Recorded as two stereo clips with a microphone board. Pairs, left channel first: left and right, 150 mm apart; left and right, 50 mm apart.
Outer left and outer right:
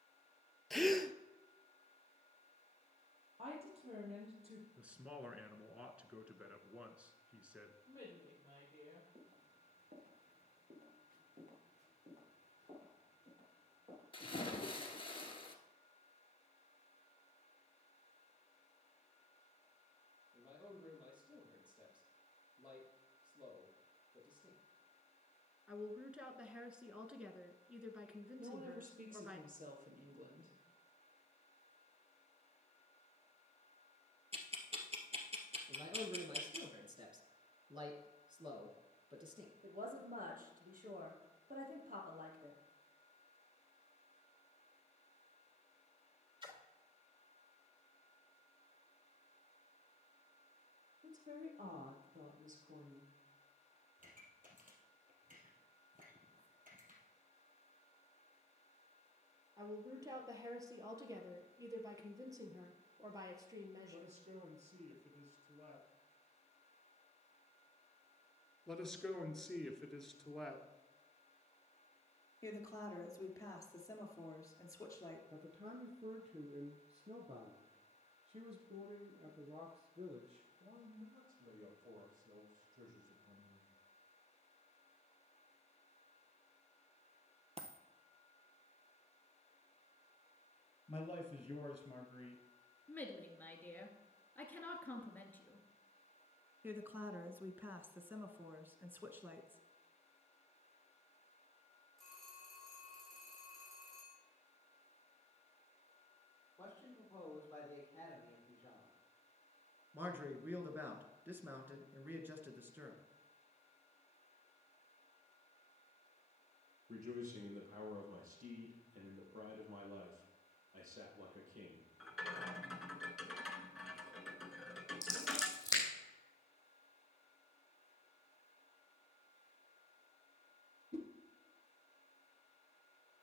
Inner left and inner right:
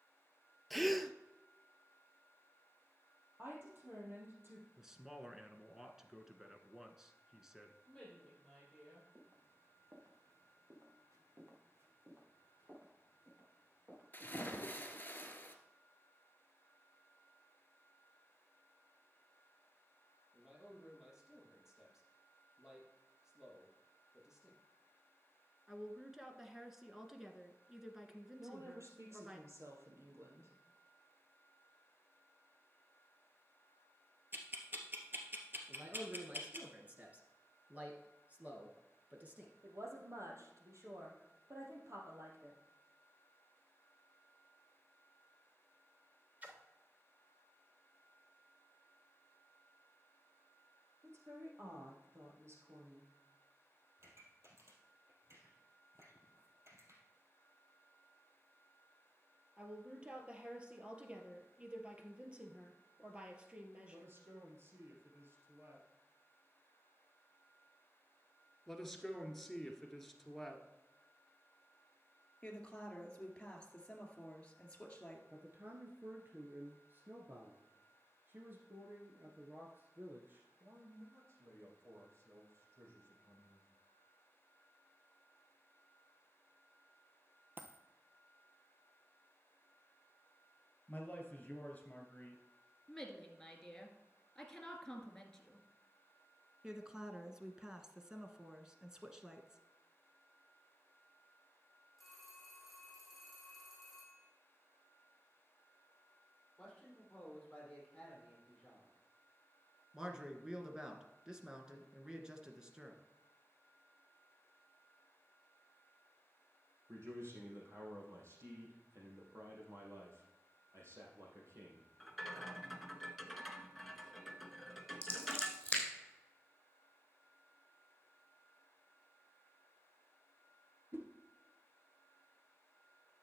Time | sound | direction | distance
0.7 | a gasp | centre (ahead or behind) | 0.6 m
3.4 | a woman speaking | 45° right (ahead or behind) | 3 m
4.8 | a man speaking | 10° right (ahead or behind) | 1.1 m
7.8 | a woman speaking | 15° left (ahead or behind) | 5 m
9.2 | footsteps | 40° right (ahead or behind) | 2.5 m
14.1 | a splash | 35° left (ahead or behind) | 1.3 m
20.3 | a man speaking | 10° right (ahead or behind) | 4 m
25.7 | a woman speaking | 5° right (ahead or behind) | 1.2 m
28.4 | a woman speaking | 65° right (ahead or behind) | 3 m
34.3 | ticking | 40° right (ahead or behind) | 2.0 m
35.7 | a man speaking | 35° right (ahead or behind) | 1.8 m
39.6 | a woman speaking | 70° right (ahead or behind) | 3 m
46.4 | a splash | 35° right (ahead or behind) | 3 m
51.0 | a woman speaking | 60° right (ahead or behind) | 3.5 m
54.0 | a pop | 65° right (ahead or behind) | 3 m
59.6 | a woman speaking | 20° right (ahead or behind) | 2 m
63.9 | a man speaking | 50° right (ahead or behind) | 2.5 m
68.7 | a man speaking | 5° left (ahead or behind) | 1.6 m
72.4 | a woman speaking | 20° left (ahead or behind) | 2 m
75.3 | a man speaking | 45° right (ahead or behind) | 1.5 m
80.6 | a man speaking | 70° right (ahead or behind) | 4 m
87.6 | a dropped coin | 45° right (ahead or behind) | 0.9 m
90.9 | a man speaking | 30° left (ahead or behind) | 1.4 m
92.9 | a woman speaking | 10° left (ahead or behind) | 1.9 m
96.6 | a woman speaking | 15° right (ahead or behind) | 1.0 m
102.0 | a phone ringing | centre (ahead or behind) | 4.5 m
106.6 | a man speaking | 15° left (ahead or behind) | 5 m
109.9 | a man speaking | 15° right (ahead or behind) | 1.6 m
116.9 | a man speaking | 65° right (ahead or behind) | 3.5 m
122.0 | a rattle | centre (ahead or behind) | 1.1 m
125.0 | scissors | 25° left (ahead or behind) | 3.5 m
130.9 | a whoosh | 50° right (ahead or behind) | 1.7 m